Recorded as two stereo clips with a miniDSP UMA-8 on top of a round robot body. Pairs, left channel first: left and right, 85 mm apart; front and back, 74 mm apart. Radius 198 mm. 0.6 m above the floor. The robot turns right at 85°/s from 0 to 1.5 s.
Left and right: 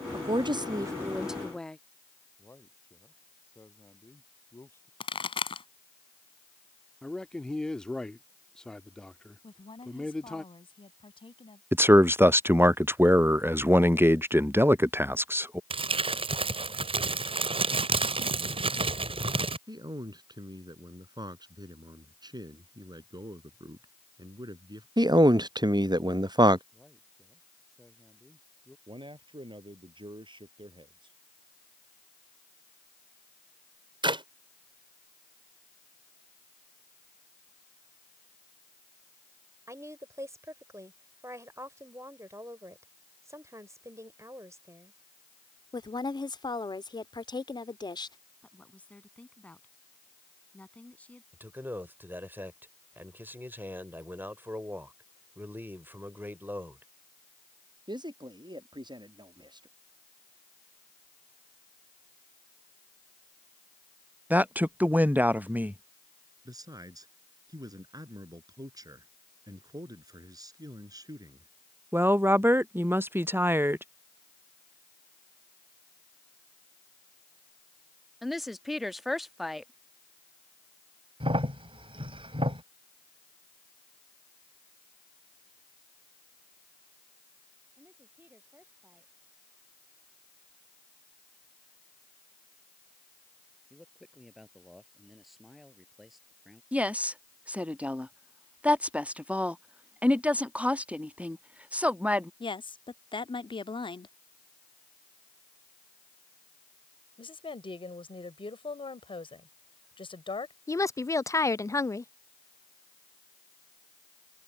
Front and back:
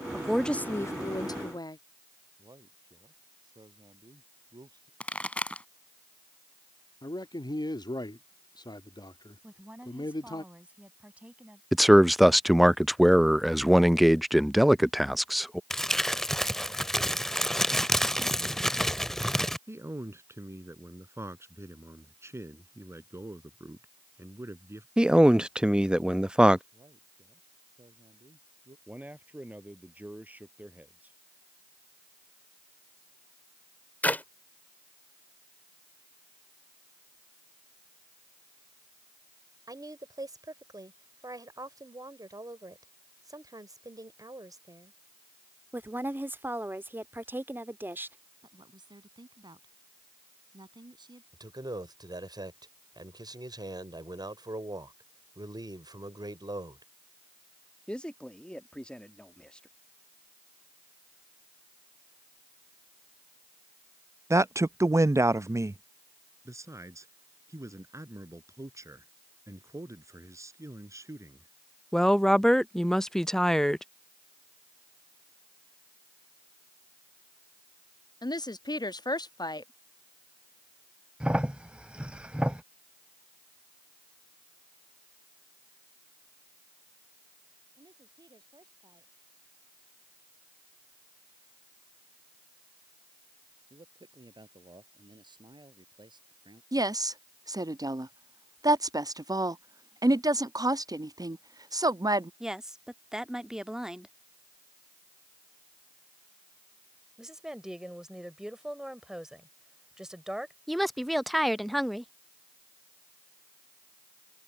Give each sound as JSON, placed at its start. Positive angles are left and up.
{"t": 0.1, "sound": "a woman speaking", "azimuth_deg": -105}
{"t": 2.4, "sound": "a man speaking", "azimuth_deg": 150}
{"t": 5.0, "sound": "a pop", "azimuth_deg": 75}
{"t": 7.0, "sound": "a man speaking", "azimuth_deg": 10}
{"t": 9.4, "sound": "a woman speaking", "azimuth_deg": 105}
{"t": 11.7, "sound": "a man speaking", "azimuth_deg": -90}
{"t": 15.7, "sound": "crumpling", "azimuth_deg": -85}
{"t": 19.7, "sound": "a man speaking", "azimuth_deg": -130}
{"t": 25.0, "sound": "a man speaking", "azimuth_deg": -105}
{"t": 26.7, "sound": "a man speaking", "azimuth_deg": 170}
{"t": 28.9, "sound": "a man speaking", "azimuth_deg": -115}
{"t": 34.0, "sound": "a clap", "azimuth_deg": -70}
{"t": 39.7, "sound": "a woman speaking", "azimuth_deg": -145}
{"t": 45.7, "sound": "a woman speaking", "azimuth_deg": 120}
{"t": 48.4, "sound": "a woman speaking", "azimuth_deg": 165}
{"t": 51.3, "sound": "a man speaking", "azimuth_deg": -155}
{"t": 57.9, "sound": "a man speaking", "azimuth_deg": -75}
{"t": 64.3, "sound": "a man speaking", "azimuth_deg": -155}
{"t": 66.5, "sound": "a man speaking", "azimuth_deg": -135}
{"t": 71.9, "sound": "a woman speaking", "azimuth_deg": -75}
{"t": 78.2, "sound": "a woman speaking", "azimuth_deg": 0}
{"t": 81.2, "sound": "a crack", "azimuth_deg": -105}
{"t": 87.8, "sound": "a woman speaking", "azimuth_deg": -160}
{"t": 93.7, "sound": "a man speaking", "azimuth_deg": 180}
{"t": 96.7, "sound": "a woman speaking", "azimuth_deg": -165}
{"t": 102.4, "sound": "a woman speaking", "azimuth_deg": 95}
{"t": 107.2, "sound": "a woman speaking", "azimuth_deg": 95}
{"t": 110.7, "sound": "a woman speaking", "azimuth_deg": 90}